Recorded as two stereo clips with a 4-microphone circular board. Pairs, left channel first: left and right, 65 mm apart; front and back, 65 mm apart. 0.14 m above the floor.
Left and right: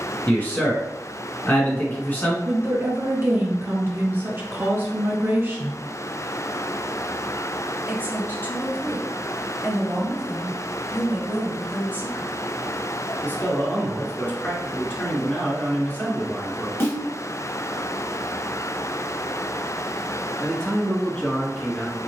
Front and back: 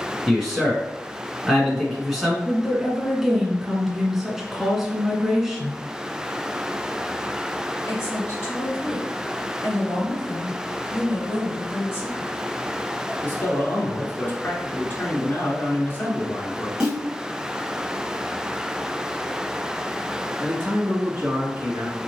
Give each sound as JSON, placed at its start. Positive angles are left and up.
{"t": 0.3, "sound": "a man speaking", "azimuth_deg": 100, "distance_m": 1.6}
{"t": 2.5, "sound": "a woman speaking", "azimuth_deg": -100, "distance_m": 1.2}
{"t": 7.9, "sound": "a woman speaking", "azimuth_deg": 40, "distance_m": 2.0}
{"t": 13.2, "sound": "a man speaking", "azimuth_deg": 45, "distance_m": 1.9}
{"t": 16.8, "sound": "a snare drum", "azimuth_deg": 110, "distance_m": 1.5}
{"t": 20.4, "sound": "a man speaking", "azimuth_deg": 160, "distance_m": 1.4}